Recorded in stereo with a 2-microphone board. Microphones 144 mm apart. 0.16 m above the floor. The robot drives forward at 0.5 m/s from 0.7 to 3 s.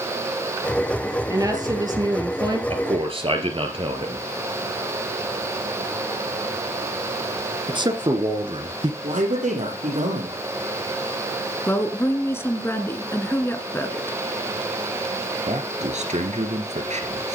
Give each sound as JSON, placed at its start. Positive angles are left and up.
{"t": 1.3, "sound": "a woman speaking", "side_deg": -25, "distance_m": 3.5}
{"t": 2.7, "sound": "a man speaking", "side_deg": -40, "distance_m": 2.5}
{"t": 7.7, "sound": "a man speaking", "side_deg": -35, "distance_m": 2.0}
{"t": 9.0, "sound": "a man speaking", "side_deg": -60, "distance_m": 5.5}
{"t": 11.7, "sound": "a woman speaking", "side_deg": 15, "distance_m": 1.8}
{"t": 15.5, "sound": "a man speaking", "side_deg": -55, "distance_m": 2.0}